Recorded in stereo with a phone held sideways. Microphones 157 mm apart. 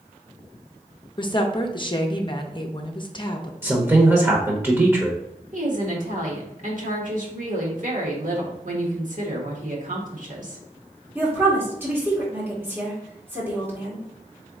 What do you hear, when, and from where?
1.2 s a woman speaking: 35° left (ahead or behind), 0.7 m
3.6 s a woman speaking: 15° right (ahead or behind), 0.9 m
5.5 s a woman speaking: 60° right (ahead or behind), 1.4 m
11.2 s a woman speaking: 15° right (ahead or behind), 2 m